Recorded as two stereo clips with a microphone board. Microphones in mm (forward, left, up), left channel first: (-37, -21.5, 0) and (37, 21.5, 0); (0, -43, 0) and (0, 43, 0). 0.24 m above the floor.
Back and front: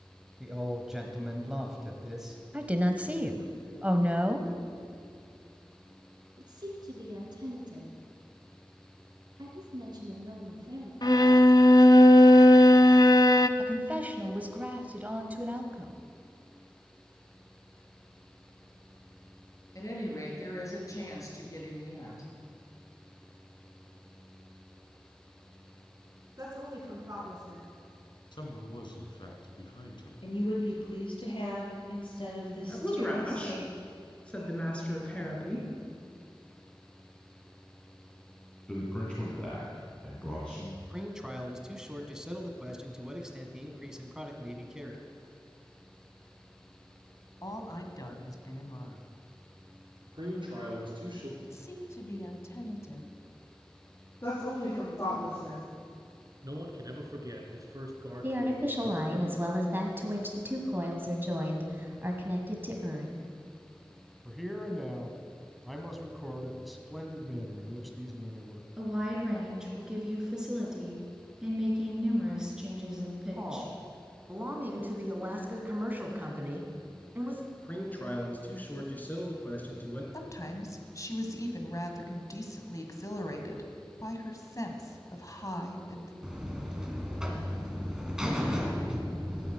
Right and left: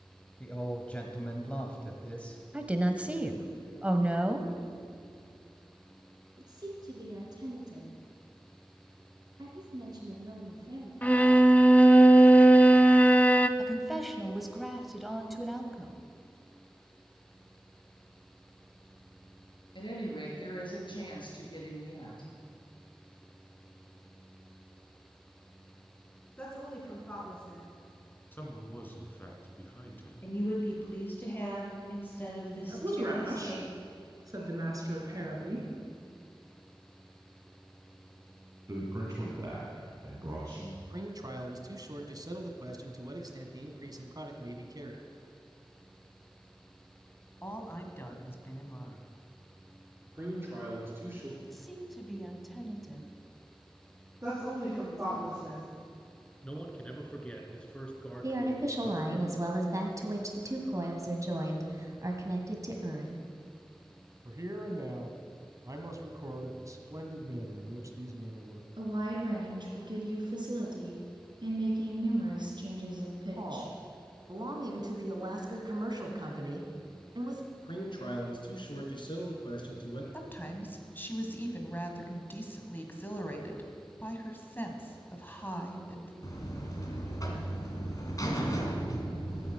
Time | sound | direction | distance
0.4 | a man speaking | 45° right | 1.3 m
2.5 | a woman speaking | 60° left | 0.9 m
6.4 | a woman speaking | 55° left | 3 m
11.0 | a violin | 160° right | 0.6 m
13.6 | a woman speaking | 5° left | 1.1 m
19.8 | a woman speaking | 105° right | 5 m
26.4 | a woman speaking | 20° right | 3 m
28.3 | a man speaking | 155° right | 2.5 m
30.2 | a woman speaking | 155° right | 5 m
32.7 | a woman speaking | 135° left | 3.5 m
38.7 | a man speaking | 135° left | 2.5 m
40.8 | a man speaking | 110° left | 1.6 m
47.4 | a man speaking | 145° right | 1.6 m
50.0 | a man speaking | 30° left | 3.5 m
51.4 | a woman speaking | straight behind | 1.7 m
54.2 | a woman speaking | 155° left | 6.5 m
56.4 | a man speaking | 15° right | 2.5 m
58.2 | a woman speaking | 80° left | 1.8 m
64.2 | a man speaking | 120° left | 1.8 m
68.8 | a woman speaking | 110° left | 4 m
73.4 | a woman speaking | 90° left | 2.5 m
77.5 | a man speaking | 85° right | 3 m
80.1 | a woman speaking | 145° right | 1.9 m
86.2 | a buzzer | 55° right | 1.9 m